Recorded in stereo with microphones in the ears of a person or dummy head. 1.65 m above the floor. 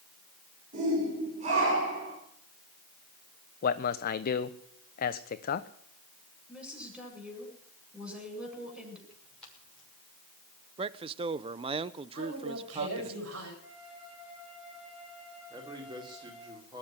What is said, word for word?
What must I do? Asked Tick-Tock. Missus W was a little ind... Breakfast over, my uncle drew from his pocket... Every vestige of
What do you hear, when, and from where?
0.7 s a shout: 35° right (ahead or behind), 6 m
3.6 s a man speaking: 55° left (ahead or behind), 1.1 m
6.5 s a woman speaking: 10° right (ahead or behind), 8 m
9.1 s tearing paper: 5° left (ahead or behind), 6.5 m
10.8 s a man speaking: 35° right (ahead or behind), 0.7 m
12.1 s a man speaking: 75° right (ahead or behind), 6.5 m
13.6 s a flute: 25° right (ahead or behind), 8.5 m
15.5 s a man speaking: 15° right (ahead or behind), 4 m